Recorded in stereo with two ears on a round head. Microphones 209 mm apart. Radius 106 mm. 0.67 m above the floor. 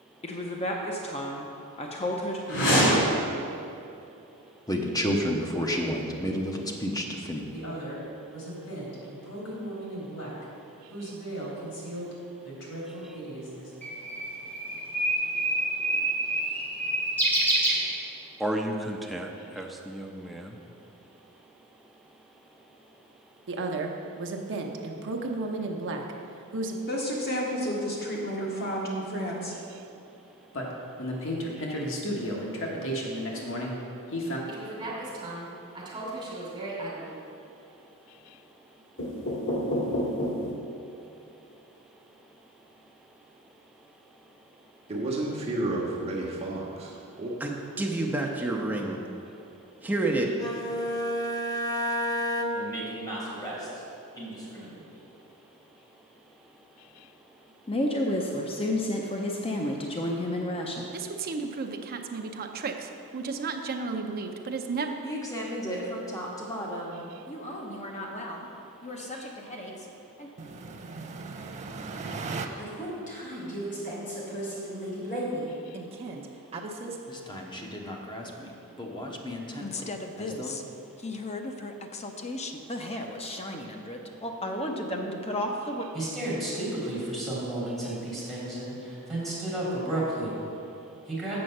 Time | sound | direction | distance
0.2 | a woman speaking | 30° left (ahead or behind) | 0.6 m
2.5 | a whoosh | 60° left (ahead or behind) | 2.5 m
4.7 | a man speaking | 15° left (ahead or behind) | 0.9 m
7.5 | a woman speaking | 80° left | 3.5 m
13.8 | a bird | 10° left (ahead or behind) | 2 m
18.4 | a man speaking | centre (ahead or behind) | 0.5 m
23.5 | a woman speaking | 55° right (ahead or behind) | 0.9 m
26.9 | a woman speaking | 45° left (ahead or behind) | 1.7 m
30.5 | a man speaking | 60° left (ahead or behind) | 1.3 m
34.5 | a woman speaking | 20° right (ahead or behind) | 2.5 m
39.0 | knocking | 60° left (ahead or behind) | 1.5 m
44.9 | a man speaking | 30° right (ahead or behind) | 1.3 m
47.4 | a man speaking | 10° right (ahead or behind) | 0.7 m
50.4 | a flute | 15° left (ahead or behind) | 0.7 m
52.5 | a man speaking | 20° left (ahead or behind) | 3.5 m
57.7 | a woman speaking | 25° left (ahead or behind) | 0.6 m
60.9 | a woman speaking | 45° right (ahead or behind) | 0.6 m
65.0 | a woman speaking | 15° left (ahead or behind) | 1.2 m
67.3 | a woman speaking | 30° left (ahead or behind) | 1.0 m
70.4 | an explosion | 30° right (ahead or behind) | 0.5 m
72.6 | a woman speaking | 40° left (ahead or behind) | 3 m
75.7 | a woman speaking | 25° right (ahead or behind) | 0.7 m
77.1 | a man speaking | 20° left (ahead or behind) | 1.0 m
79.6 | a woman speaking | 30° left (ahead or behind) | 0.5 m
82.7 | a man speaking | 25° left (ahead or behind) | 0.6 m
84.4 | a woman speaking | 25° left (ahead or behind) | 0.7 m
85.9 | a man speaking | centre (ahead or behind) | 3.5 m